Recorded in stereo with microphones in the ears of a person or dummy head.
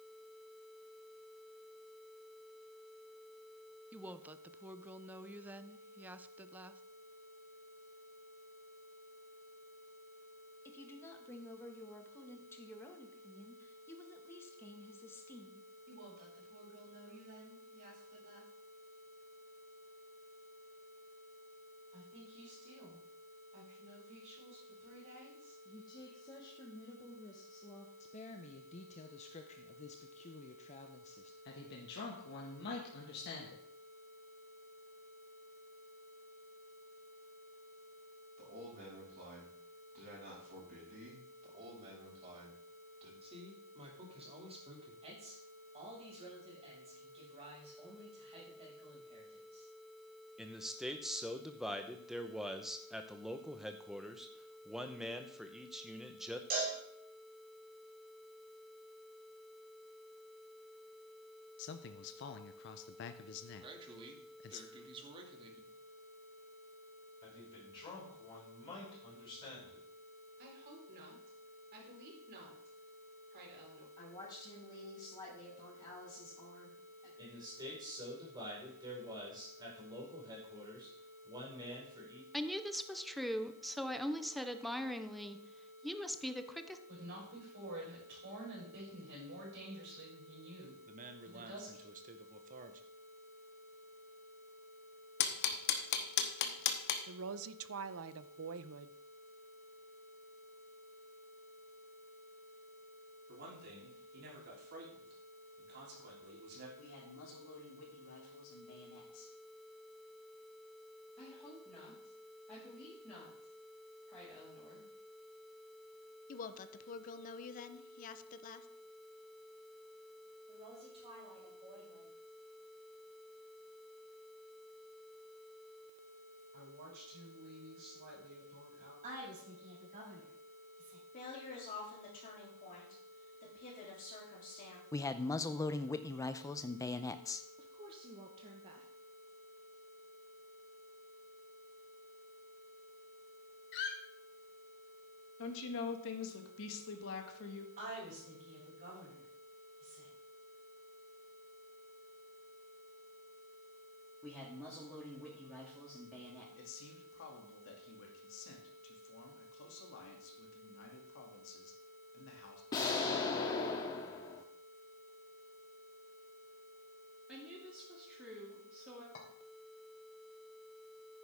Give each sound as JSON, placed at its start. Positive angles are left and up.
{"t": 3.9, "sound": "a woman speaking", "side_deg": -10, "distance_m": 0.5}
{"t": 10.7, "sound": "a woman speaking", "side_deg": 10, "distance_m": 1.7}
{"t": 15.9, "sound": "a woman speaking", "side_deg": -55, "distance_m": 7.5}
{"t": 21.9, "sound": "a woman speaking", "side_deg": -40, "distance_m": 6.0}
{"t": 25.6, "sound": "a woman speaking", "side_deg": 15, "distance_m": 1.4}
{"t": 28.0, "sound": "a woman speaking", "side_deg": 30, "distance_m": 0.7}
{"t": 31.4, "sound": "a man speaking", "side_deg": 60, "distance_m": 1.7}
{"t": 38.4, "sound": "a man speaking", "side_deg": -50, "distance_m": 6.5}
{"t": 41.4, "sound": "a man speaking", "side_deg": -35, "distance_m": 5.0}
{"t": 43.2, "sound": "a man speaking", "side_deg": -35, "distance_m": 2.5}
{"t": 45.0, "sound": "a man speaking", "side_deg": -30, "distance_m": 5.5}
{"t": 50.4, "sound": "a man speaking", "side_deg": -5, "distance_m": 0.9}
{"t": 56.5, "sound": "a cowbell", "side_deg": -45, "distance_m": 4.0}
{"t": 61.6, "sound": "a man speaking", "side_deg": 55, "distance_m": 0.6}
{"t": 63.6, "sound": "a man speaking", "side_deg": -30, "distance_m": 2.5}
{"t": 67.2, "sound": "a man speaking", "side_deg": 20, "distance_m": 5.5}
{"t": 70.4, "sound": "a woman speaking", "side_deg": -50, "distance_m": 4.5}
{"t": 74.0, "sound": "a woman speaking", "side_deg": 15, "distance_m": 6.5}
{"t": 77.2, "sound": "a man speaking", "side_deg": -25, "distance_m": 5.0}
{"t": 82.3, "sound": "a woman speaking", "side_deg": -5, "distance_m": 0.7}
{"t": 86.9, "sound": "a woman speaking", "side_deg": -65, "distance_m": 6.5}
{"t": 90.8, "sound": "a man speaking", "side_deg": -40, "distance_m": 1.0}
{"t": 95.2, "sound": "ticking", "side_deg": 60, "distance_m": 1.0}
{"t": 97.1, "sound": "a woman speaking", "side_deg": -75, "distance_m": 0.6}
{"t": 103.3, "sound": "a man speaking", "side_deg": -55, "distance_m": 3.5}
{"t": 106.8, "sound": "a man speaking", "side_deg": 80, "distance_m": 3.5}
{"t": 111.2, "sound": "a woman speaking", "side_deg": 5, "distance_m": 6.0}
{"t": 116.3, "sound": "a woman speaking", "side_deg": 40, "distance_m": 0.8}
{"t": 120.5, "sound": "a woman speaking", "side_deg": -35, "distance_m": 6.0}
{"t": 126.5, "sound": "a woman speaking", "side_deg": -65, "distance_m": 6.5}
{"t": 129.0, "sound": "a woman speaking", "side_deg": -40, "distance_m": 6.5}
{"t": 131.1, "sound": "a woman speaking", "side_deg": 35, "distance_m": 3.0}
{"t": 134.9, "sound": "a man speaking", "side_deg": 15, "distance_m": 0.6}
{"t": 137.6, "sound": "a woman speaking", "side_deg": -30, "distance_m": 1.2}
{"t": 143.7, "sound": "a squeak", "side_deg": 55, "distance_m": 1.0}
{"t": 145.4, "sound": "a woman speaking", "side_deg": 70, "distance_m": 1.8}
{"t": 147.8, "sound": "a woman speaking", "side_deg": -45, "distance_m": 6.5}
{"t": 154.2, "sound": "a man speaking", "side_deg": 0, "distance_m": 2.5}
{"t": 156.6, "sound": "a man speaking", "side_deg": 65, "distance_m": 2.5}
{"t": 162.7, "sound": "an explosion", "side_deg": 20, "distance_m": 0.7}
{"t": 167.3, "sound": "a woman speaking", "side_deg": -5, "distance_m": 2.5}
{"t": 169.2, "sound": "a clink", "side_deg": 50, "distance_m": 3.5}